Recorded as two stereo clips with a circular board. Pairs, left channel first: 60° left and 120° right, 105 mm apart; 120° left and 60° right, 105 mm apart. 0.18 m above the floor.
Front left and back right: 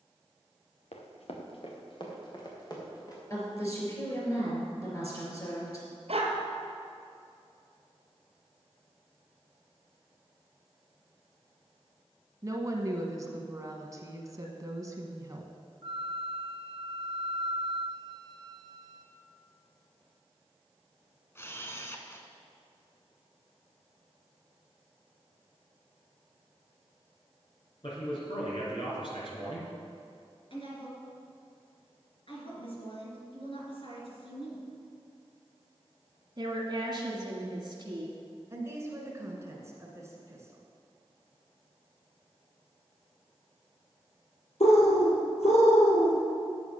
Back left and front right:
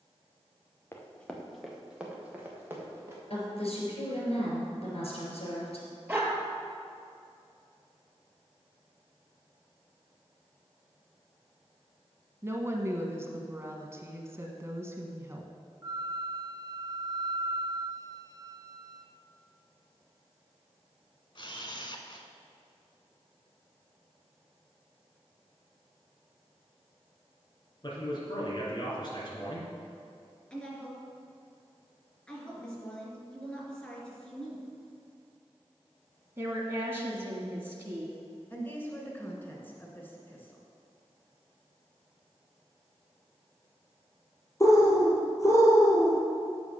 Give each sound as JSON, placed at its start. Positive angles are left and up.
{"t": 0.9, "sound": "running footsteps", "azimuth_deg": 50, "distance_m": 1.7}
{"t": 3.3, "sound": "a woman speaking", "azimuth_deg": 115, "distance_m": 3.5}
{"t": 6.1, "sound": "a dog barking", "azimuth_deg": -135, "distance_m": 1.9}
{"t": 12.4, "sound": "a woman speaking", "azimuth_deg": -105, "distance_m": 1.1}
{"t": 15.8, "sound": "a flute", "azimuth_deg": -105, "distance_m": 0.8}
{"t": 21.4, "sound": "a camera shutter", "azimuth_deg": 120, "distance_m": 0.8}
{"t": 27.8, "sound": "a man speaking", "azimuth_deg": 80, "distance_m": 3.0}
{"t": 30.5, "sound": "a woman speaking", "azimuth_deg": 40, "distance_m": 3.0}
{"t": 36.4, "sound": "a woman speaking", "azimuth_deg": -115, "distance_m": 1.5}
{"t": 38.5, "sound": "a woman speaking", "azimuth_deg": -175, "distance_m": 2.0}
{"t": 44.6, "sound": "a bird", "azimuth_deg": 60, "distance_m": 1.8}